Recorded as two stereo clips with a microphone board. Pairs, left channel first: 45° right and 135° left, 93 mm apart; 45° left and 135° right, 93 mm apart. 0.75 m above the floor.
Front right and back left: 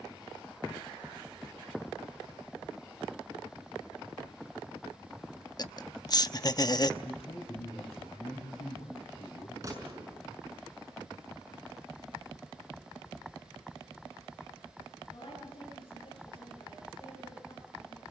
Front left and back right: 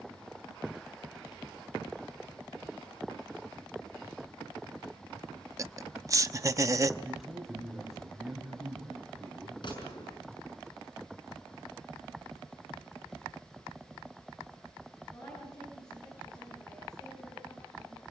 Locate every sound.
5.6 s laughter: 85° right, 0.8 m
7.0 s a man speaking: 50° right, 6.5 m
9.6 s a gunshot: 80° left, 6 m
15.1 s a woman speaking: 5° right, 10 m